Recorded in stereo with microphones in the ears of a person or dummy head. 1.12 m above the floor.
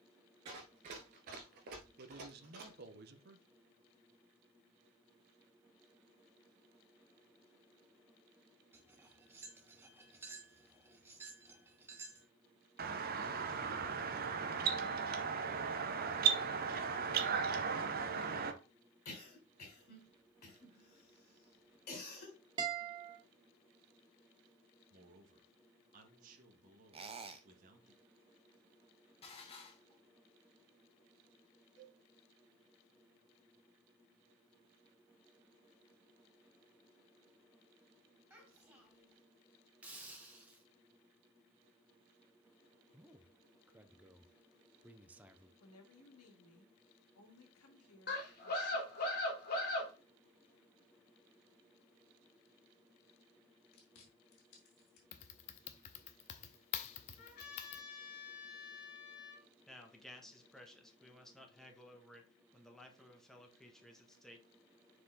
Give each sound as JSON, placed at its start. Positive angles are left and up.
{"t": 0.5, "sound": "running footsteps", "side_deg": -20, "distance_m": 1.1}
{"t": 2.0, "sound": "a man speaking", "side_deg": -50, "distance_m": 1.0}
{"t": 8.7, "sound": "cutlery clinking", "side_deg": -10, "distance_m": 1.2}
{"t": 12.8, "sound": "a doorbell", "side_deg": -50, "distance_m": 0.8}
{"t": 19.1, "sound": "a cough", "side_deg": 55, "distance_m": 4.0}
{"t": 22.6, "sound": "a guitar", "side_deg": -25, "distance_m": 0.9}
{"t": 24.9, "sound": "a man speaking", "side_deg": -45, "distance_m": 1.6}
{"t": 26.9, "sound": "a squeak", "side_deg": -30, "distance_m": 0.7}
{"t": 29.2, "sound": "dishes clattering", "side_deg": 30, "distance_m": 1.1}
{"t": 31.8, "sound": "a cowbell", "side_deg": 55, "distance_m": 4.0}
{"t": 38.3, "sound": "a child speaking", "side_deg": -10, "distance_m": 4.0}
{"t": 39.8, "sound": "a hiss", "side_deg": -5, "distance_m": 1.7}
{"t": 42.9, "sound": "a man speaking", "side_deg": -5, "distance_m": 0.7}
{"t": 45.6, "sound": "a woman speaking", "side_deg": 85, "distance_m": 2.0}
{"t": 48.1, "sound": "a scream", "side_deg": 55, "distance_m": 3.0}
{"t": 53.7, "sound": "chewing", "side_deg": 55, "distance_m": 2.5}
{"t": 55.1, "sound": "typing on a keyboard", "side_deg": 40, "distance_m": 0.7}
{"t": 57.2, "sound": "a trumpet", "side_deg": 55, "distance_m": 4.0}
{"t": 59.7, "sound": "a man speaking", "side_deg": 5, "distance_m": 1.4}